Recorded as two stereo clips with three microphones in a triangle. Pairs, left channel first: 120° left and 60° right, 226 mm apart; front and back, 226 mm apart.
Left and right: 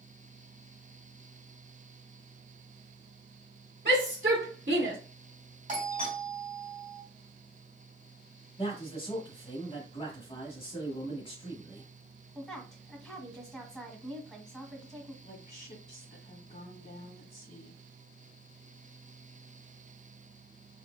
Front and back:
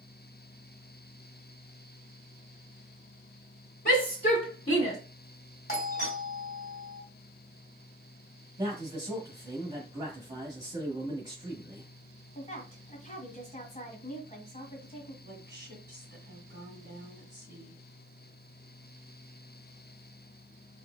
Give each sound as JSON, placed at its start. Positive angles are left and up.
{"t": 3.9, "sound": "a shout", "azimuth_deg": -35, "distance_m": 2.0}
{"t": 5.7, "sound": "a doorbell", "azimuth_deg": -25, "distance_m": 2.5}
{"t": 8.6, "sound": "a man speaking", "azimuth_deg": 140, "distance_m": 1.2}
{"t": 12.3, "sound": "a woman speaking", "azimuth_deg": 25, "distance_m": 1.3}
{"t": 15.2, "sound": "a woman speaking", "azimuth_deg": 160, "distance_m": 1.9}